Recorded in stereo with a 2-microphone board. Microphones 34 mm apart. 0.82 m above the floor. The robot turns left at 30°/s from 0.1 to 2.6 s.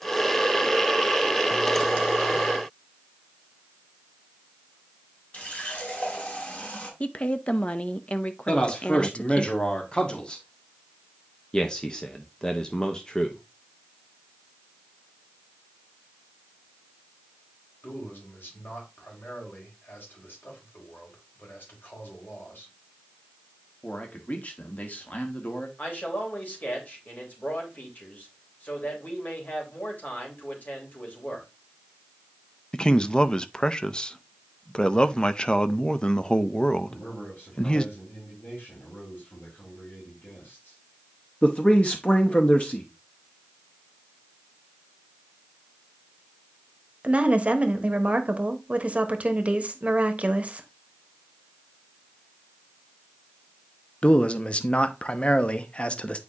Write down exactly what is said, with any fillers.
He paid the money and Let us requested Anna first to keep. measure our cudgels. Yes, he said, that is most true. Dualism is not primarily as to the stuff of the world, but as to causal laws. Before I could reach them, they slammed the door. I shall only sketch in its broad features so that we may have more time to attend to his work. The king's love is precious, but I love my child more than the whole world. A murmur of And he is surprise and indignation arose from the congregating guests. The three sprang from their seats. The man is eminently remarkable, with his opportunities miraculous. Dualism is not primarily as to the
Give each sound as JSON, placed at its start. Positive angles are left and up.
{"t": 5.3, "sound": "a running tap", "side_deg": 45, "distance_m": 2.0}
{"t": 7.0, "sound": "a woman speaking", "side_deg": 40, "distance_m": 0.6}
{"t": 8.5, "sound": "a man speaking", "side_deg": 30, "distance_m": 1.5}
{"t": 11.5, "sound": "a man speaking", "side_deg": 25, "distance_m": 0.8}
{"t": 17.8, "sound": "a man speaking", "side_deg": 80, "distance_m": 4.0}
{"t": 23.8, "sound": "a man speaking", "side_deg": 50, "distance_m": 1.4}
{"t": 25.8, "sound": "a man speaking", "side_deg": 55, "distance_m": 3.0}
{"t": 32.7, "sound": "a man speaking", "side_deg": 25, "distance_m": 0.5}
{"t": 36.9, "sound": "a man speaking", "side_deg": 85, "distance_m": 4.0}
{"t": 41.4, "sound": "a man speaking", "side_deg": 35, "distance_m": 0.7}
{"t": 47.0, "sound": "a woman speaking", "side_deg": -40, "distance_m": 1.1}
{"t": 54.0, "sound": "a man speaking", "side_deg": 35, "distance_m": 0.6}